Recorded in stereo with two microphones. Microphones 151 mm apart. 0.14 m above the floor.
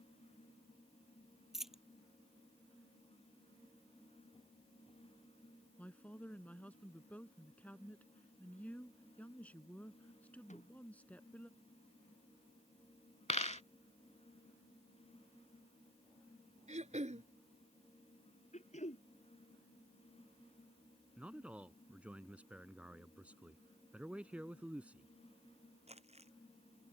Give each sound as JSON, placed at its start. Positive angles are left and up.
{"t": 1.5, "sound": "a dropped coin", "side_deg": -5}
{"t": 5.8, "sound": "a woman speaking", "side_deg": 10}
{"t": 10.5, "sound": "a snare drum", "side_deg": 50}
{"t": 13.3, "sound": "a dropped coin", "side_deg": 50}
{"t": 16.7, "sound": "throat clearing", "side_deg": -50}
{"t": 18.5, "sound": "throat clearing", "side_deg": 50}
{"t": 21.2, "sound": "a man speaking", "side_deg": -10}
{"t": 25.9, "sound": "crumpling", "side_deg": -45}